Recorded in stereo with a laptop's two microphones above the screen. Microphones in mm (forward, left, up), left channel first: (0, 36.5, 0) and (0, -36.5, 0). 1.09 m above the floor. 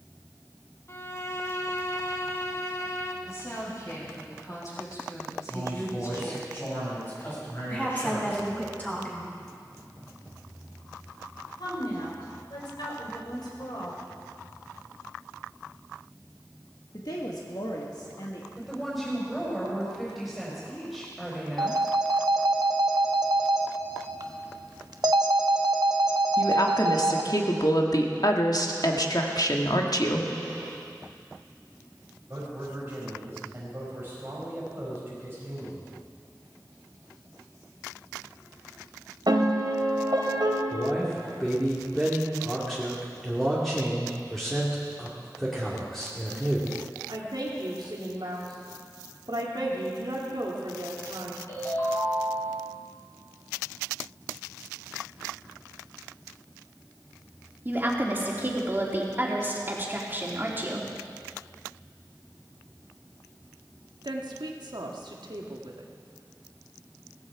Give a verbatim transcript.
A sound came from the conscript's room as he drew his chair. Perhaps I'd better quit talking. Come now, let's out with it once for all. The day was glorious, and the... But the ones you grow are worth fifty cents each, are they not? You alchemists are capable of the utterest abstraction, aren't you? Both were Virginians, and both were strongly opposed to this union. The wife, baby, bedding, oxygen, and log chain were sent up the Calyx in a canoe. I thank you, Singing Mouse, but I beg you do not go for that time. You alchemists are capable of the utterest abstraction, aren't you? Then sweet sauce to table with it.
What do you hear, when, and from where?
0.9 s a violin: 40° left (ahead or behind), 1.3 m
3.2 s a woman speaking: 45° left (ahead or behind), 7 m
5.5 s a man speaking: 30° left (ahead or behind), 6 m
7.7 s a woman speaking: 20° left (ahead or behind), 6.5 m
11.6 s a woman speaking: 70° left (ahead or behind), 4.5 m
16.9 s a woman speaking: 60° left (ahead or behind), 1.8 m
18.6 s a woman speaking: centre (ahead or behind), 5.5 m
21.6 s a phone ringing: 60° right (ahead or behind), 1.0 m
26.4 s a woman speaking: 60° left (ahead or behind), 1.7 m
32.3 s a man speaking: 30° right (ahead or behind), 5 m
39.3 s a piano: 75° right (ahead or behind), 2 m
40.7 s a man speaking: centre (ahead or behind), 2.5 m
47.1 s a woman speaking: 80° right, 2 m
51.5 s a ringtone: 40° left (ahead or behind), 6.5 m
57.6 s a woman speaking: 25° right (ahead or behind), 3 m
64.0 s a woman speaking: 85° right, 1.7 m